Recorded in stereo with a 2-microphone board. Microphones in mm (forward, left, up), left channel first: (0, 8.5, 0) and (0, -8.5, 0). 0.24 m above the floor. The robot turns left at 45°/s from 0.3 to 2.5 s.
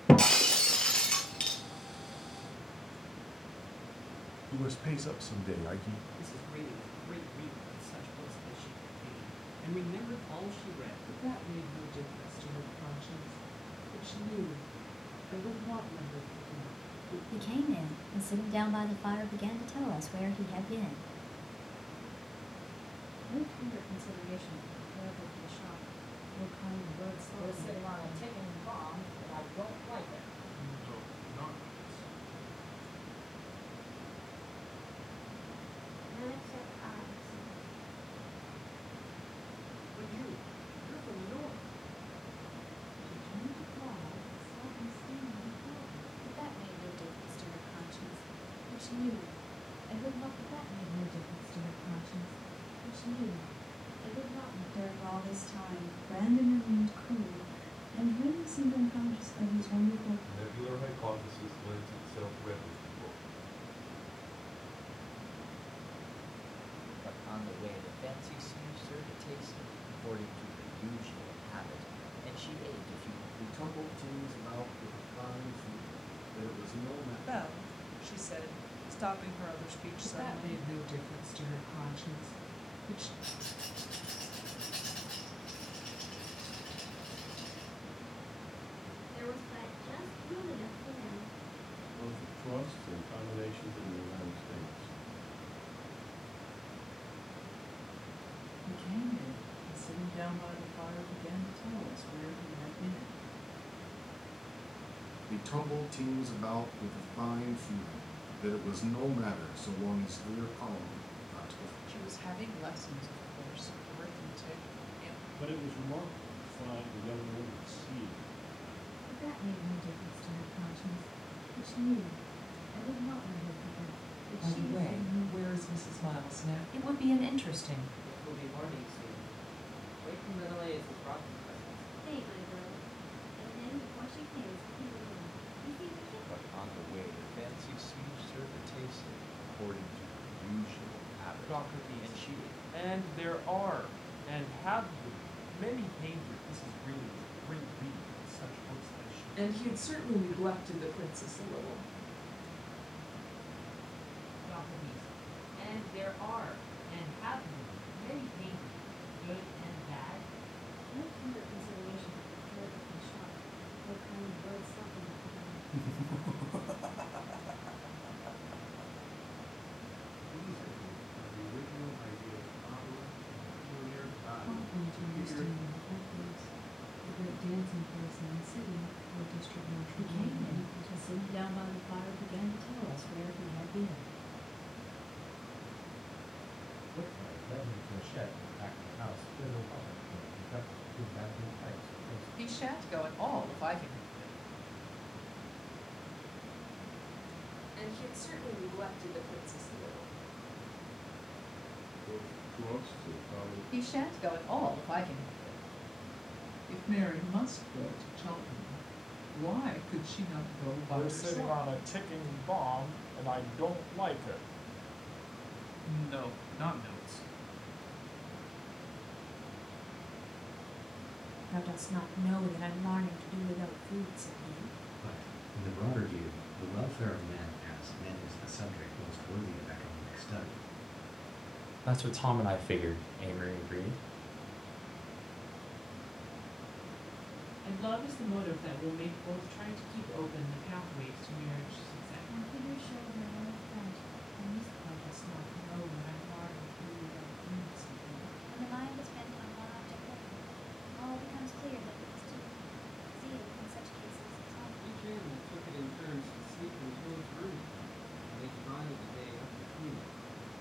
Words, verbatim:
You must pace up someday, Ike. Missus Brady was a great reader with such books as she contained, and remembered all she read. But that made no difference to her conscience, which knew I would not let her pick him up. He came in, and sitting down by the fire began to tell us where he had been. No tender consideration for the parable of the shop, no kind of word slowly. We're sitting on a ticking bomb, and I don't like it. No, not But you, you're from the north. She turned to fly, saw him standing before her. But that made no difference to her conscience, which knew I would not. But that made no difference to her conscience, which knew I would not. During all this time, Brandon remained cool, and when he seemed unconscious of his wonderful nebular hypothesis lends itself readily to both. But on the way, the fancy seized her to taste it, according to her usual habit, and she ate a few. We tumbled James about with a fine food, but it was no matter. Well, she said, stopping her other speech suddenly. That made no difference to her conscience, which... There was but just room enough for them. Both trusts and combinations in the United States. He came in, and sitting down by the fire began to tell us where he had been. We tumbled teams about with a fine feeling that it was no matter so long as Lear Column got to it. She was having lessons, of course, arithmetic, and... But it was remarkable to find the young woman at sea. But that made no difference to her conscience, which knew I would not let her forget. By the way, where is Missus Miles now? It would be an interesting... It will be morning soon. Wait for Middle A's with rocking presents. Hey, my girl. And then, before she pays, he will go. You see the kid? But on the way, the fancy seized her to taste it, according to her usual habit. Doctor and she And there are, and have been, many dangers. This is really a great reading with such books as she. And he had certainly neglected the princess a little. Doctor And there are, and have been, many dangers, good and bad. No tender consideration for the parable of the shop, no kind of word something like that. These are the original ideas of opera and peculiar value. To understand the whole place, the great dancing place in the city, or district Notre Dame. He came in, and sitting down by the fire began to tell us where he had been. Led him to a shed in the back of the house, where the water came up to bathroom pipes. He shan't go at all if I can help it. And he had certainly neglected the princess a little. He shan't go at all if I can help it. If Mary must go to Cheltenham, why could she not go by herself? We're sitting on a ticking bomb, and I don't like it. No, not notes. Thou dost not know that I'm learning to do without food, said he. But, in the broader view, the welfare of men as men is the subject most worthy of economic study. That's what Tom and I figured, Amory agreed. And love is the motive that will make both try to keep open the pathways to marriage success. And Peter showed her no friend, and this part does not know that I'm learning to do without food, said he. When the mind is bent on one object only, all becomes clear that it is to zeal in such cases as all. Each animal took it in turns to sleep until its room, and they divided the day up between them.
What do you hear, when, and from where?
0.1 s breaking glass: 130° left, 1.5 m; by 1.6 s 70° left, 1.5 m
4.5 s a man speaking: 30° left (ahead or behind), 1.0 m
6.2 s a man speaking: 15° right (ahead or behind), 2.5 m
11.1 s a woman speaking: 45° left (ahead or behind), 3 m
17.3 s a woman speaking: 10° left (ahead or behind), 1.2 m
23.3 s a woman speaking: 15° left (ahead or behind), 2.5 m
27.4 s a man speaking: 20° left (ahead or behind), 4 m
30.5 s a man speaking: 35° right (ahead or behind), 1.8 m
36.1 s a woman speaking: 35° left (ahead or behind), 3.5 m
40.0 s a man speaking: 25° left (ahead or behind), 5 m
43.0 s a woman speaking: 35° left (ahead or behind), 2.0 m
46.2 s a woman speaking: 15° right (ahead or behind), 1.3 m
50.4 s a woman speaking: 50° left (ahead or behind), 3 m
54.7 s a woman speaking: 40° right (ahead or behind), 1.8 m
60.3 s a man speaking: 75° left (ahead or behind), 4.5 m
67.0 s a man speaking: 10° right (ahead or behind), 1.0 m
73.4 s a man speaking: 50° left (ahead or behind), 3.5 m
77.3 s a woman speaking: 20° right (ahead or behind), 1.0 m
80.0 s a woman speaking: 45° right (ahead or behind), 1.7 m
83.2 s a rattle: 80° left, 4 m
89.1 s a woman speaking: 10° left (ahead or behind), 3.5 m
92.0 s a man speaking: 20° right (ahead or behind), 1.5 m
98.7 s a woman speaking: 25° right (ahead or behind), 1.8 m
105.3 s a man speaking: 10° left (ahead or behind), 2.5 m
111.9 s a woman speaking: 5° right (ahead or behind), 1.1 m
115.4 s a man speaking: 5° left (ahead or behind), 1.2 m
119.1 s a woman speaking: 65° left (ahead or behind), 3.5 m
124.4 s a woman speaking: 30° left (ahead or behind), 1.3 m
126.7 s a woman speaking: 35° right (ahead or behind), 1.4 m
128.0 s a man speaking: 45° left (ahead or behind), 2.5 m
132.0 s a woman speaking: 65° left (ahead or behind), 2.5 m
136.3 s a man speaking: 15° right (ahead or behind), 0.9 m
141.5 s a man speaking: 20° left (ahead or behind), 0.9 m
146.5 s a man speaking: 35° right (ahead or behind), 1.6 m
149.4 s a woman speaking: 10° left (ahead or behind), 2.5 m
154.5 s a man speaking: 75° left (ahead or behind), 5 m
160.9 s a woman speaking: 70° left (ahead or behind), 4 m
165.7 s laughter: 5° left (ahead or behind), 1.2 m
170.3 s a man speaking: 45° left (ahead or behind), 2.5 m
174.5 s a woman speaking: 10° left (ahead or behind), 1.7 m
180.0 s a woman speaking: 50° left (ahead or behind), 3 m
186.9 s a man speaking: 40° right (ahead or behind), 2.5 m
192.4 s a woman speaking: 25° left (ahead or behind), 1.7 m
197.8 s a woman speaking: 20° left (ahead or behind), 4 m
202.1 s a man speaking: 70° left (ahead or behind), 3 m
203.7 s a woman speaking: 5° left (ahead or behind), 1.1 m
206.7 s a woman speaking: 30° left (ahead or behind), 5 m
210.9 s a man speaking: 15° left (ahead or behind), 1.1 m
215.8 s a man speaking: 20° left (ahead or behind), 1.4 m
221.5 s a woman speaking: 10° right (ahead or behind), 1.7 m
225.0 s a man speaking: 55° left (ahead or behind), 3 m
231.9 s a man speaking: 20° right (ahead or behind), 0.9 m
237.6 s a woman speaking: 65° left (ahead or behind), 4 m
242.3 s a woman speaking: 75° left (ahead or behind), 4.5 m
244.8 s a woman speaking: 40° right (ahead or behind), 3 m
248.5 s a woman speaking: 30° right (ahead or behind), 1.4 m
254.8 s a man speaking: 15° left (ahead or behind), 4 m